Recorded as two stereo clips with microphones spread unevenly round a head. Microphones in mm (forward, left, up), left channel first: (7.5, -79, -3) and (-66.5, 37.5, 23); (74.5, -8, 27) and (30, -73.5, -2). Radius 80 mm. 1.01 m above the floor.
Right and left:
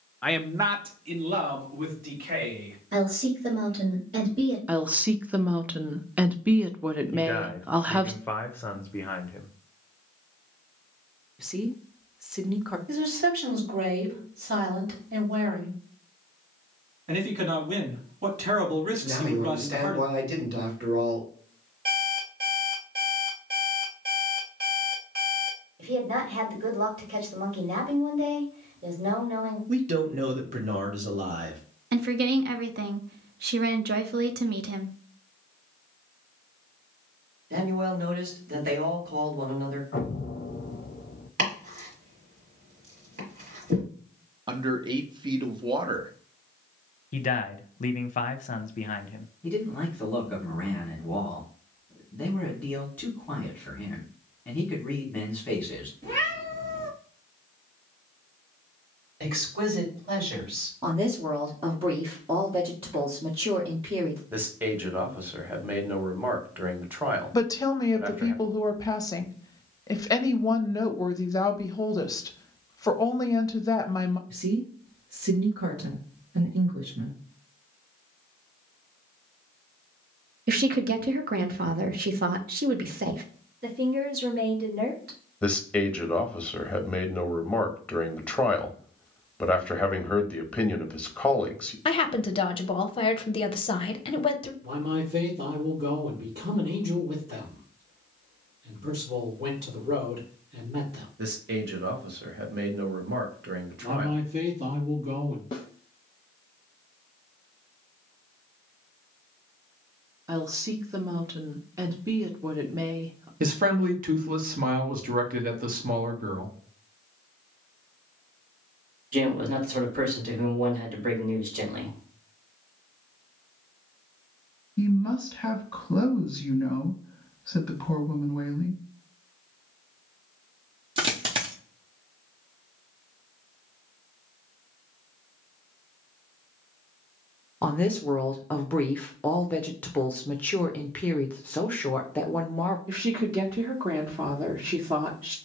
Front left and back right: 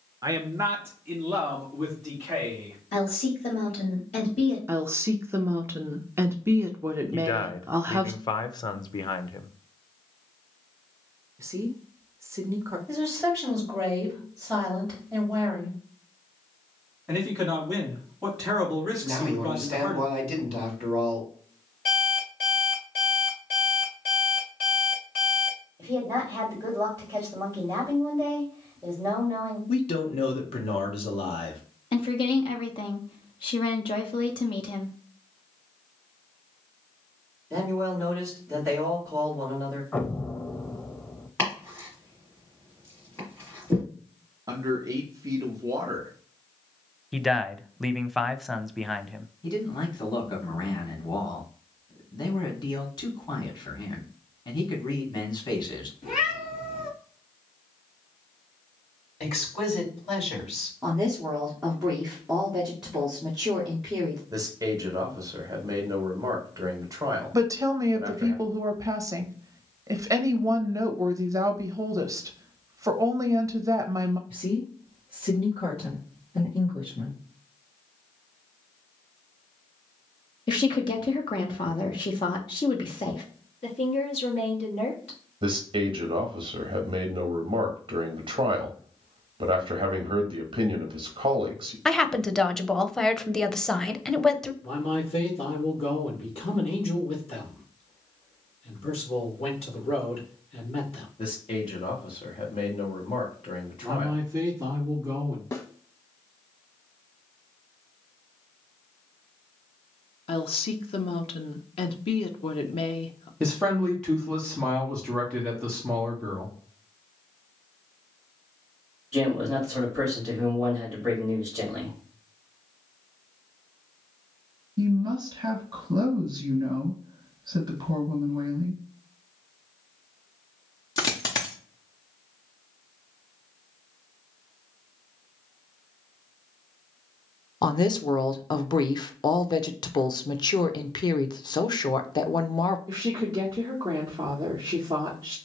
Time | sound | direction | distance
0.2 | a man speaking | 130° right | 0.6 m
2.9 | a woman speaking | 70° left | 1.7 m
4.7 | a woman speaking | 150° right | 0.5 m
7.1 | a man speaking | 10° left | 0.6 m
11.4 | a woman speaking | 145° right | 0.7 m
12.9 | a woman speaking | 145° left | 1.9 m
17.1 | a man speaking | 160° left | 1.8 m
19.0 | a man speaking | 90° left | 2 m
21.9 | an alarm clock | 90° left | 2.0 m
25.8 | a woman speaking | 140° left | 1.8 m
29.7 | a man speaking | 80° left | 0.9 m
31.9 | a woman speaking | 110° left | 0.6 m
37.5 | a man speaking | 145° left | 1.6 m
39.9 | an explosion | 15° right | 0.6 m
41.4 | chopping | 120° left | 1.7 m
44.5 | a man speaking | 175° right | 0.7 m
47.1 | a man speaking | 45° right | 0.6 m
49.4 | a man speaking | 15° left | 1.3 m
56.0 | a cat meowing | 85° left | 2.5 m
59.2 | a woman speaking | 85° left | 2 m
60.8 | a woman speaking | 175° left | 1.0 m
64.3 | a man speaking | 155° right | 1.2 m
67.3 | a woman speaking | 110° right | 0.7 m
74.3 | a woman speaking | 110° left | 1.1 m
80.5 | a woman speaking | 110° left | 0.6 m
83.6 | a woman speaking | 85° left | 1.3 m
85.4 | a man speaking | 140° right | 1.1 m
91.8 | a woman speaking | 45° right | 0.6 m
94.6 | a man speaking | 65° left | 1.5 m
101.2 | a man speaking | 110° left | 1.1 m
103.8 | a man speaking | 160° left | 1.8 m
105.5 | a snare drum | 5° right | 0.9 m
110.3 | a woman speaking | 45° left | 0.7 m
113.4 | a man speaking | 150° left | 1.0 m
119.1 | a man speaking | 150° left | 1.7 m
124.8 | a woman speaking | 125° right | 1.3 m
131.0 | a dropped coin | 75° left | 0.6 m
137.6 | a woman speaking | 10° left | 0.5 m
142.9 | a woman speaking | 175° right | 0.9 m